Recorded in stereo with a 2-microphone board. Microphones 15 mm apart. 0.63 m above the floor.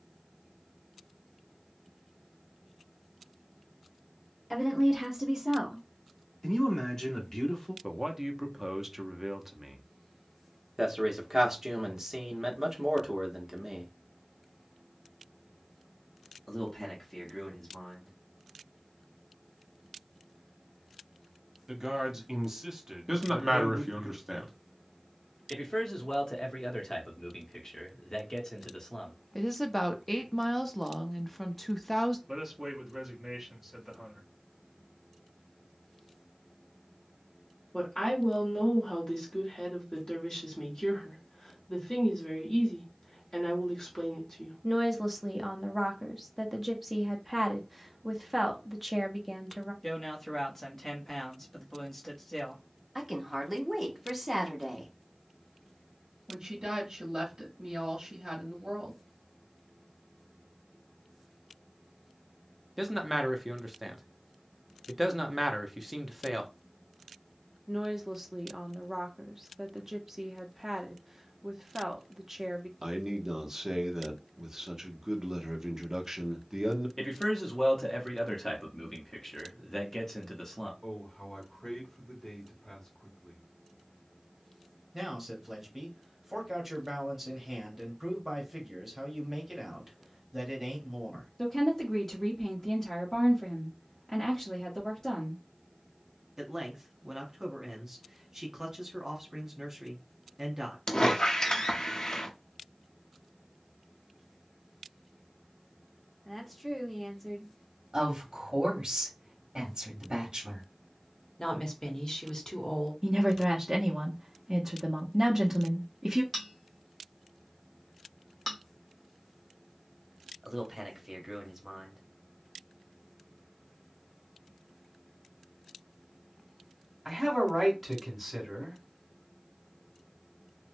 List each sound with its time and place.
4.5 s a woman speaking: 15° left (ahead or behind), 1.1 m; by 5.8 s 45° right (ahead or behind), 1.1 m
6.4 s a man speaking: 35° left (ahead or behind), 1.2 m
7.8 s a man speaking: 20° right (ahead or behind), 0.5 m
10.8 s a man speaking: 30° right (ahead or behind), 0.9 m
16.5 s a man speaking: 20° left (ahead or behind), 1.1 m
21.7 s a man speaking: 30° right (ahead or behind), 0.9 m
23.1 s a man speaking: 10° right (ahead or behind), 0.9 m
25.5 s a man speaking: 40° left (ahead or behind), 0.9 m
29.4 s a woman speaking: 10° left (ahead or behind), 0.5 m
32.3 s a man speaking: 10° right (ahead or behind), 0.8 m
37.7 s a woman speaking: 45° left (ahead or behind), 1.4 m
44.6 s a woman speaking: centre (ahead or behind), 0.7 m
49.8 s a man speaking: 20° left (ahead or behind), 0.8 m
53.0 s a woman speaking: 5° right (ahead or behind), 1.0 m
56.3 s a woman speaking: 45° right (ahead or behind), 1.0 m
62.8 s a man speaking: 5° right (ahead or behind), 0.5 m
67.7 s a woman speaking: 20° right (ahead or behind), 0.7 m
72.8 s a man speaking: 30° right (ahead or behind), 0.7 m
77.0 s a man speaking: 20° left (ahead or behind), 0.9 m
80.8 s a man speaking: 40° left (ahead or behind), 1.7 m
84.9 s a man speaking: 15° right (ahead or behind), 1.1 m
91.4 s a woman speaking: 20° left (ahead or behind), 1.0 m
96.4 s a man speaking: 30° right (ahead or behind), 1.1 m
100.9 s a squeak: 50° left (ahead or behind), 0.6 m
106.2 s a woman speaking: centre (ahead or behind), 0.8 m
107.9 s a woman speaking: 55° right (ahead or behind), 1.1 m
111.4 s a woman speaking: 50° left (ahead or behind), 1.0 m
113.0 s a woman speaking: 20° right (ahead or behind), 0.6 m
116.3 s a bell: 5° left (ahead or behind), 1.1 m
120.4 s a man speaking: 20° right (ahead or behind), 0.8 m
127.0 s a man speaking: 10° right (ahead or behind), 1.8 m